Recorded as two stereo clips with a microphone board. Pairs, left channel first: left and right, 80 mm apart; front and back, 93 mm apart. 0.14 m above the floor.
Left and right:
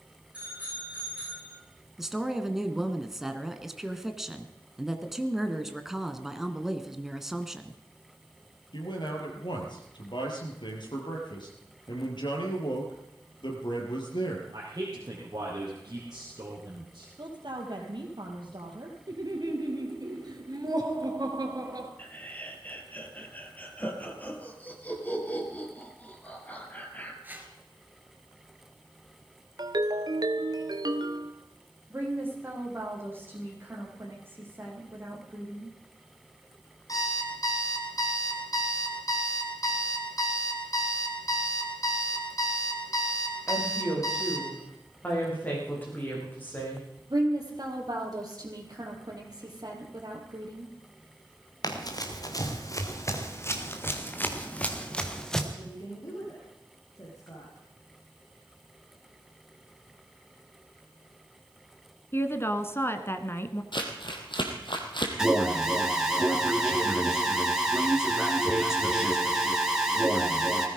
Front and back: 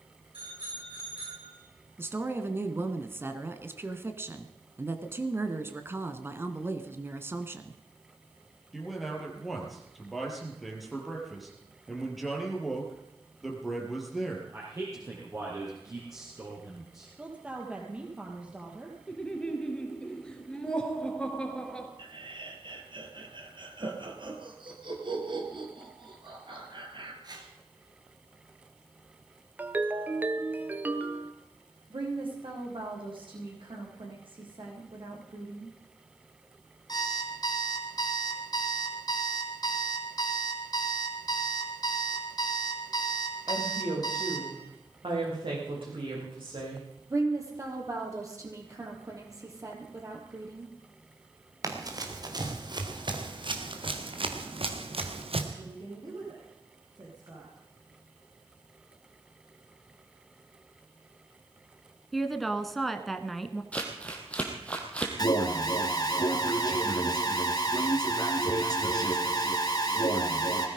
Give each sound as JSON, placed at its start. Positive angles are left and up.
{"t": 0.3, "sound": "a bicycle bell", "azimuth_deg": -160, "distance_m": 9.5}
{"t": 2.0, "sound": "a woman speaking", "azimuth_deg": -170, "distance_m": 1.4}
{"t": 8.7, "sound": "a man speaking", "azimuth_deg": 90, "distance_m": 4.0}
{"t": 14.5, "sound": "a man speaking", "azimuth_deg": -125, "distance_m": 4.0}
{"t": 17.2, "sound": "a woman speaking", "azimuth_deg": -105, "distance_m": 3.5}
{"t": 19.1, "sound": "laughter", "azimuth_deg": -80, "distance_m": 2.5}
{"t": 22.0, "sound": "laughter", "azimuth_deg": 160, "distance_m": 3.5}
{"t": 27.2, "sound": "a whoosh", "azimuth_deg": -150, "distance_m": 2.5}
{"t": 29.6, "sound": "a ringtone", "azimuth_deg": -110, "distance_m": 1.0}
{"t": 31.9, "sound": "a woman speaking", "azimuth_deg": -155, "distance_m": 6.0}
{"t": 36.9, "sound": "an alarm clock", "azimuth_deg": 45, "distance_m": 2.5}
{"t": 43.5, "sound": "a woman speaking", "azimuth_deg": 155, "distance_m": 8.5}
{"t": 47.1, "sound": "a woman speaking", "azimuth_deg": -125, "distance_m": 4.0}
{"t": 51.6, "sound": "running footsteps", "azimuth_deg": 130, "distance_m": 3.5}
{"t": 55.5, "sound": "a woman speaking", "azimuth_deg": 135, "distance_m": 5.5}
{"t": 62.1, "sound": "a woman speaking", "azimuth_deg": 90, "distance_m": 1.2}
{"t": 63.7, "sound": "crumpling", "azimuth_deg": 75, "distance_m": 3.0}
{"t": 65.2, "sound": "an alarm", "azimuth_deg": -10, "distance_m": 2.5}